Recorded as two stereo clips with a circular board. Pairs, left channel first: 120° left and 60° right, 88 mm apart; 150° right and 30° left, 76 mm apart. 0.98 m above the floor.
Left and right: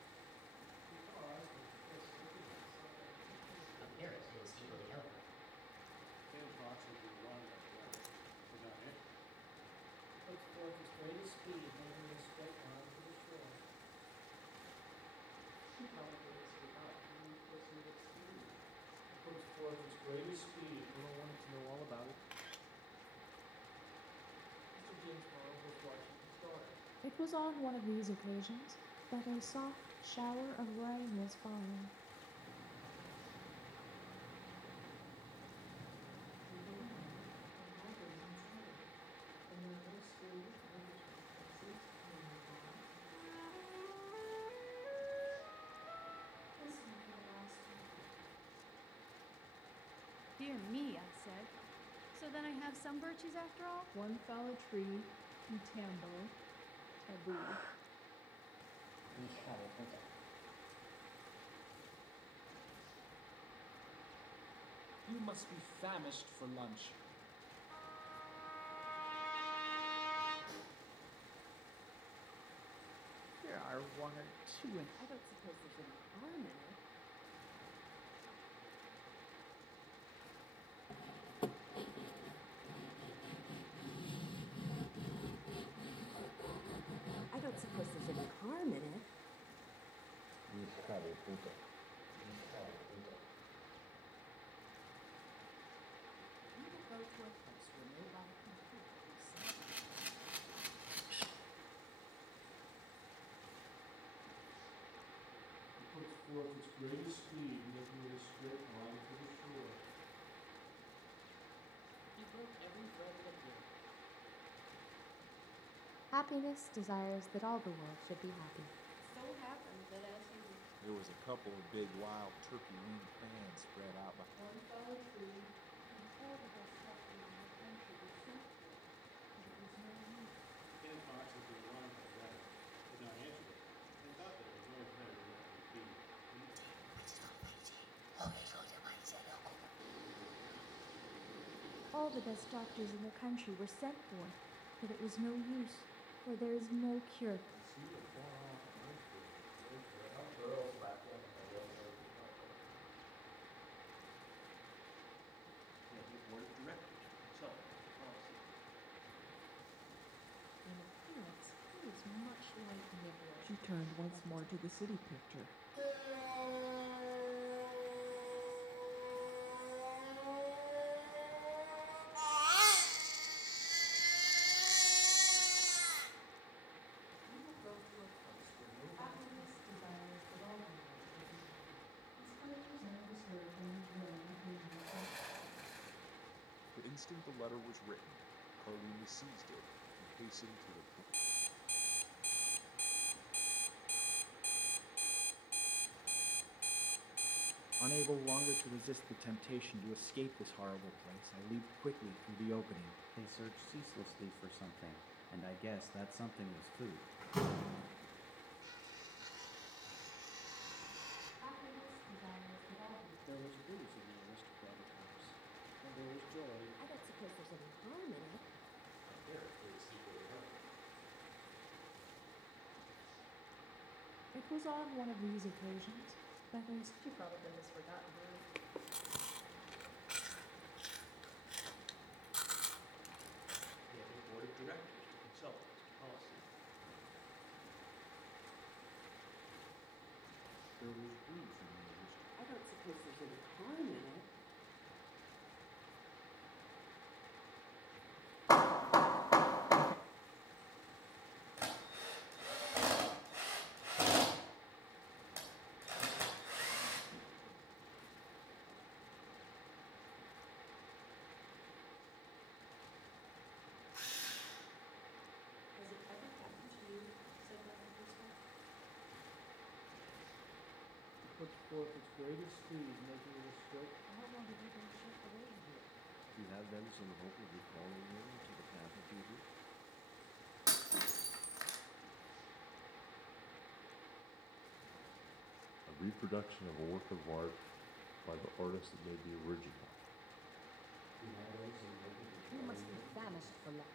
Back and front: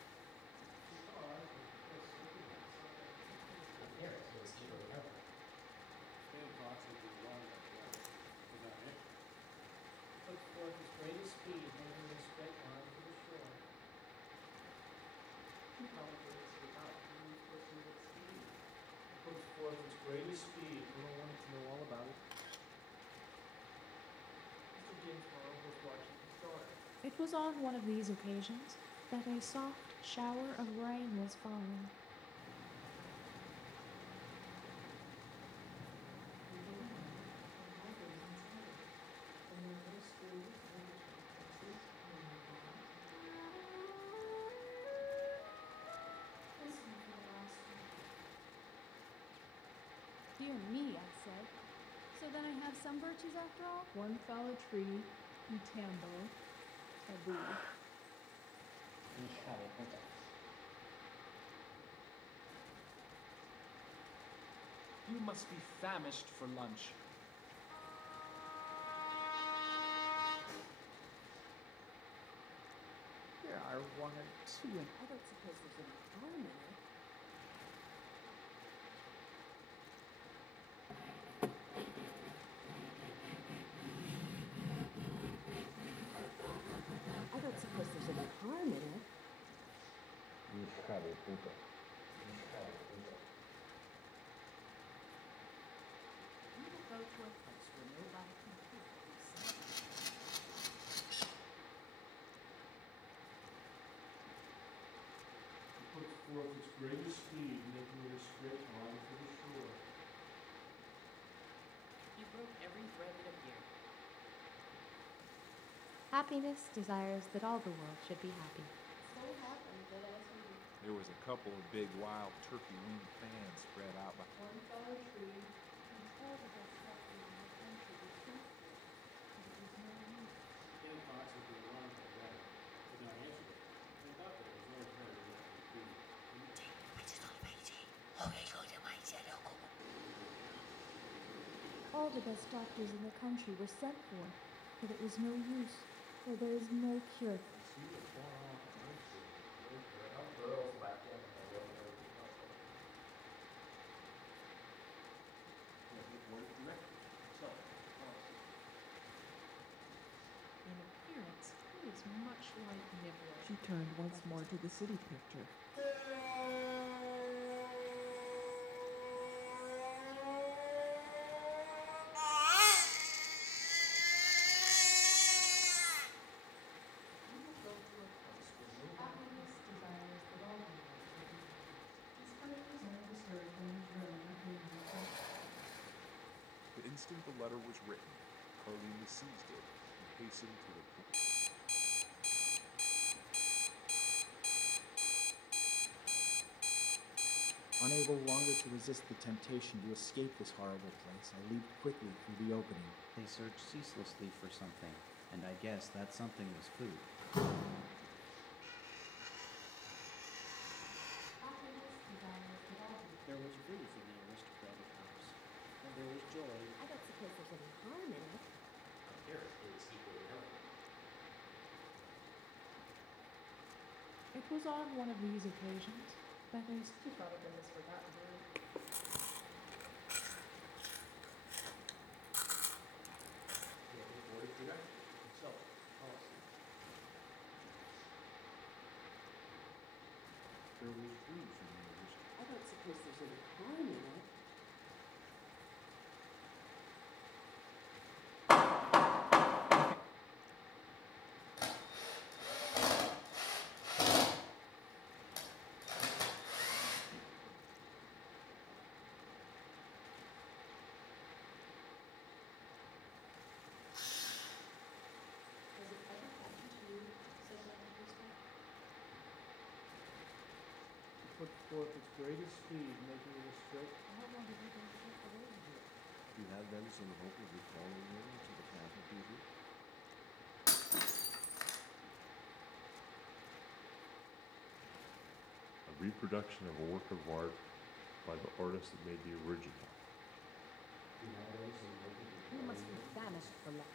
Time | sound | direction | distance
0.8 | a man speaking | 35° right | 5 m
3.8 | a man speaking | 140° right | 6.5 m
6.3 | a man speaking | 65° left | 2.5 m
7.9 | a finger snap | 165° left | 1.2 m
10.1 | a man speaking | 50° right | 4 m
15.7 | a woman speaking | 40° right | 8.5 m
19.1 | a man speaking | 55° right | 4.5 m
20.9 | a man speaking | 45° left | 1.1 m
22.3 | a camera shutter | 15° left | 0.9 m
24.7 | a woman speaking | 35° right | 4 m
27.0 | a woman speaking | 115° left | 0.5 m
32.4 | a hiss | 75° right | 8.5 m
36.5 | a woman speaking | 50° left | 2.5 m
43.1 | a flute | 160° right | 1.0 m
46.5 | a woman speaking | 115° right | 5 m
50.4 | a woman speaking | 155° right | 0.6 m
53.9 | a woman speaking | 170° left | 0.7 m
57.3 | breathing | 25° right | 0.7 m
59.1 | a man speaking | 100° left | 1.6 m
65.1 | a man speaking | 75° right | 1.1 m
67.7 | a trumpet | 165° right | 5 m
70.5 | a snare drum | 100° right | 3.5 m
73.4 | a man speaking | 15° left | 0.6 m
75.0 | a woman speaking | 15° left | 1.2 m
80.9 | cutlery clinking | 100° left | 0.5 m
87.3 | a woman speaking | 55° left | 1.0 m
90.5 | a man speaking | 100° right | 0.8 m
92.1 | a man speaking | 95° right | 4.5 m
96.5 | a woman speaking | 40° right | 1.4 m
99.4 | a camera shutter | 130° right | 1.2 m
105.8 | a man speaking | 45° right | 8 m
112.2 | a man speaking | 125° left | 1.6 m
116.1 | a woman speaking | 100° left | 0.6 m
118.9 | a woman speaking | 150° right | 2.5 m
120.8 | a man speaking | 80° right | 0.5 m
124.3 | a woman speaking | 80° right | 4 m
126.2 | a woman speaking | 125° right | 1.9 m
130.8 | a man speaking | 45° left | 2.5 m
136.6 | whispering | 50° right | 1.0 m
139.8 | a bird | 20° right | 1.7 m
141.9 | a woman speaking | 20° left | 0.6 m
147.5 | a man speaking | 10° right | 2.5 m
149.9 | a man speaking | 35° right | 8 m
155.9 | a man speaking | 155° right | 1.9 m
160.7 | a woman speaking | 125° left | 1.3 m
163.4 | a woman speaking | 10° right | 0.5 m
165.7 | a shout | 95° right | 5 m
172.2 | a baby crying | 25° right | 1.5 m
177.2 | a woman speaking | 170° right | 4 m
179.0 | a woman speaking | straight behind | 4 m
182.2 | a woman speaking | 65° right | 6.5 m
184.7 | a sliding door | 155° right | 2.0 m
186.8 | a man speaking | 80° left | 0.6 m
191.1 | an alarm clock | 150° left | 0.5 m
197.8 | a man speaking | 135° right | 0.6 m
203.2 | a man speaking | 125° left | 0.6 m
207.2 | a door slam | 155° right | 5 m
208.6 | cutlery clinking | 20° right | 1.8 m
211.4 | a woman speaking | 130° right | 6.5 m
213.3 | a man speaking | 115° left | 1.4 m
216.8 | a woman speaking | 140° left | 1.0 m
219.1 | a man speaking | 55° right | 3 m
224.3 | a woman speaking | 25° right | 0.7 m
227.0 | a woman speaking | 25° left | 1.6 m
228.6 | chewing | 10° left | 0.7 m
233.9 | a man speaking | 25° left | 3 m
240.8 | a man speaking | 160° left | 1.5 m
242.4 | a woman speaking | 170° right | 1.9 m
248.5 | hammering | 110° left | 0.7 m
251.6 | a drill | 120° right | 4.5 m
257.1 | a sliding door | 105° right | 8 m
263.9 | a drill | 170° right | 5.5 m
265.8 | a woman speaking | 120° right | 3 m
271.2 | a man speaking | 70° right | 1.1 m
274.1 | a man speaking | 35° left | 1.5 m
276.4 | a man speaking | straight behind | 0.7 m
280.7 | breaking glass | 110° right | 1.2 m
285.9 | a man speaking | 125° left | 0.5 m
291.2 | a man speaking | 60° right | 3 m
292.5 | a man speaking | 110° right | 0.6 m